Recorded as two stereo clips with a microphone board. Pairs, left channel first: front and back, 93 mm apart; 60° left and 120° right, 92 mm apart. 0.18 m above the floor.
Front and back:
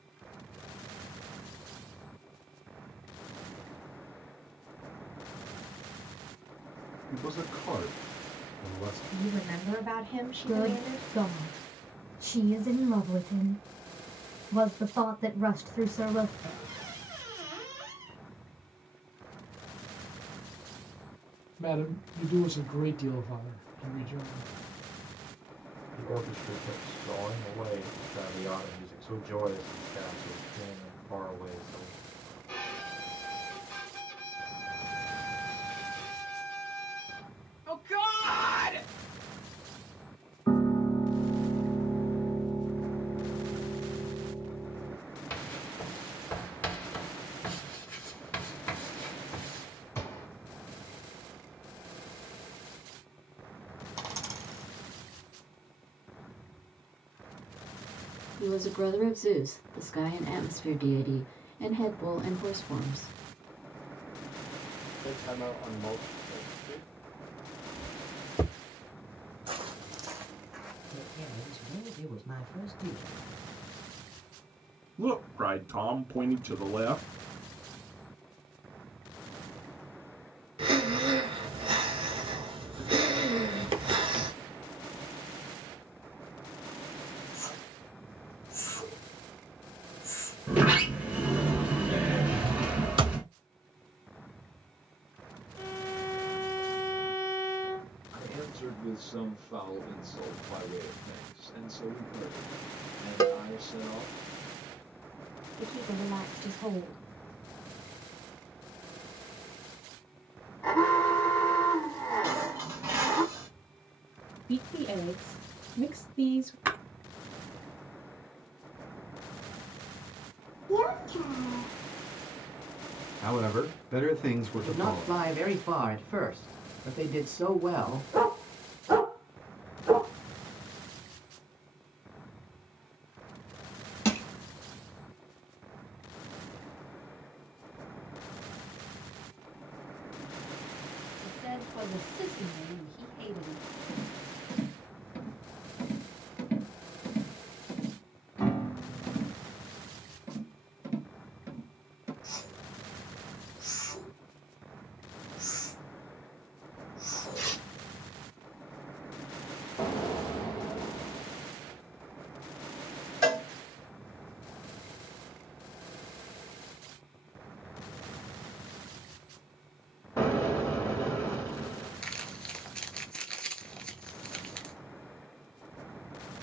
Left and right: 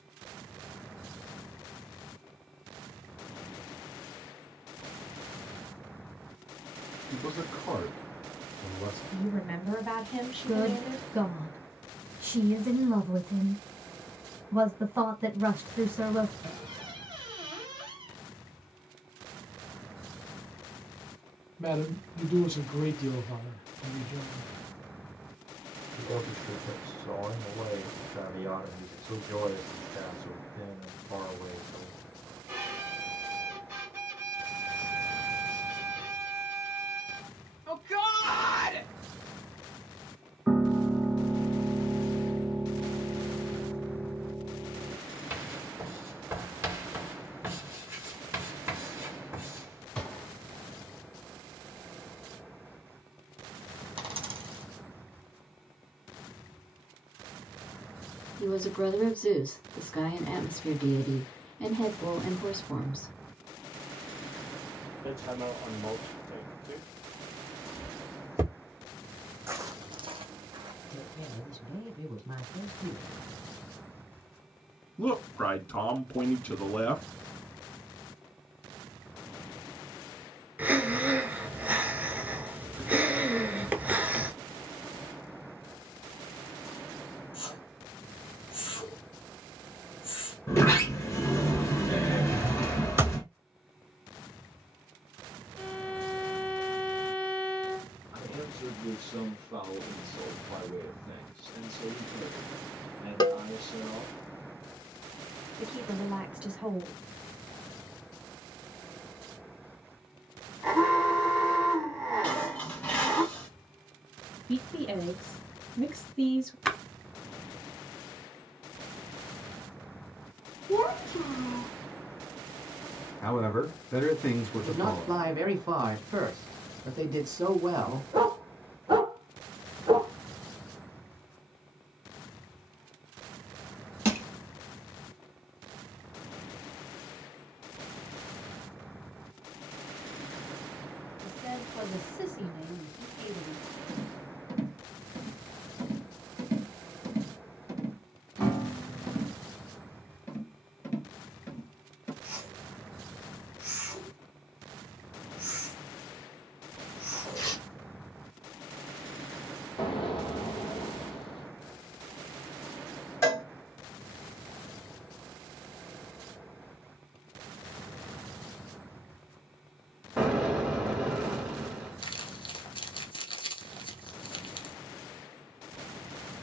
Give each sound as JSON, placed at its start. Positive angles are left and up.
{"t": 7.1, "sound": "a man speaking", "azimuth_deg": 30, "distance_m": 1.0}
{"t": 9.1, "sound": "a woman speaking", "azimuth_deg": 160, "distance_m": 1.5}
{"t": 10.5, "sound": "a woman speaking", "azimuth_deg": -160, "distance_m": 1.3}
{"t": 16.4, "sound": "a squeak", "azimuth_deg": -125, "distance_m": 1.6}
{"t": 21.6, "sound": "a man speaking", "azimuth_deg": -20, "distance_m": 1.2}
{"t": 26.0, "sound": "a man speaking", "azimuth_deg": -80, "distance_m": 1.9}
{"t": 32.5, "sound": "a violin", "azimuth_deg": -60, "distance_m": 2.0}
{"t": 37.7, "sound": "a shout", "azimuth_deg": 35, "distance_m": 2.0}
{"t": 40.5, "sound": "a piano", "azimuth_deg": -45, "distance_m": 0.9}
{"t": 45.3, "sound": "writing", "azimuth_deg": -60, "distance_m": 1.7}
{"t": 50.0, "sound": "a gunshot", "azimuth_deg": -10, "distance_m": 1.2}
{"t": 54.0, "sound": "a dropped coin", "azimuth_deg": -120, "distance_m": 1.5}
{"t": 58.4, "sound": "a woman speaking", "azimuth_deg": 10, "distance_m": 1.4}
{"t": 65.0, "sound": "hammering", "azimuth_deg": -60, "distance_m": 1.3}
{"t": 69.5, "sound": "footsteps", "azimuth_deg": 175, "distance_m": 0.7}
{"t": 70.8, "sound": "a woman speaking", "azimuth_deg": -90, "distance_m": 2.0}
{"t": 75.0, "sound": "a man speaking", "azimuth_deg": 125, "distance_m": 1.5}
{"t": 80.6, "sound": "breathing", "azimuth_deg": 170, "distance_m": 0.6}
{"t": 87.3, "sound": "a whoosh", "azimuth_deg": 60, "distance_m": 1.0}
{"t": 90.5, "sound": "a sliding door", "azimuth_deg": 110, "distance_m": 1.2}
{"t": 92.3, "sound": "a drawer", "azimuth_deg": 180, "distance_m": 0.6}
{"t": 95.6, "sound": "a violin", "azimuth_deg": 5, "distance_m": 0.6}
{"t": 98.1, "sound": "a man speaking", "azimuth_deg": -105, "distance_m": 1.4}
{"t": 103.2, "sound": "a cowbell", "azimuth_deg": 40, "distance_m": 0.5}
{"t": 105.6, "sound": "a woman speaking", "azimuth_deg": -175, "distance_m": 1.1}
{"t": 110.6, "sound": "an alarm", "azimuth_deg": -50, "distance_m": 2.0}
{"t": 112.2, "sound": "dishes clattering", "azimuth_deg": 125, "distance_m": 1.3}
{"t": 114.5, "sound": "a woman speaking", "azimuth_deg": -30, "distance_m": 1.1}
{"t": 116.7, "sound": "a splash", "azimuth_deg": 140, "distance_m": 0.6}
{"t": 120.7, "sound": "a child speaking", "azimuth_deg": 30, "distance_m": 1.0}
{"t": 123.2, "sound": "a man speaking", "azimuth_deg": 70, "distance_m": 1.2}
{"t": 124.5, "sound": "a man speaking", "azimuth_deg": -120, "distance_m": 1.3}
{"t": 128.1, "sound": "a dog barking", "azimuth_deg": -125, "distance_m": 1.0}
{"t": 134.1, "sound": "crushing", "azimuth_deg": -60, "distance_m": 1.2}
{"t": 141.2, "sound": "a woman speaking", "azimuth_deg": -150, "distance_m": 1.0}
{"t": 143.9, "sound": "a rattle", "azimuth_deg": -70, "distance_m": 1.2}
{"t": 148.4, "sound": "a piano", "azimuth_deg": 10, "distance_m": 1.7}
{"t": 150.3, "sound": "a rattle", "azimuth_deg": 120, "distance_m": 1.0}
{"t": 152.2, "sound": "a whoosh", "azimuth_deg": -50, "distance_m": 0.9}
{"t": 157.3, "sound": "tearing paper", "azimuth_deg": 40, "distance_m": 2.0}
{"t": 159.8, "sound": "an explosion", "azimuth_deg": 40, "distance_m": 1.1}
{"t": 163.2, "sound": "a cowbell", "azimuth_deg": 80, "distance_m": 1.9}
{"t": 170.2, "sound": "an explosion", "azimuth_deg": -45, "distance_m": 1.2}
{"t": 172.0, "sound": "crumpling", "azimuth_deg": 80, "distance_m": 0.5}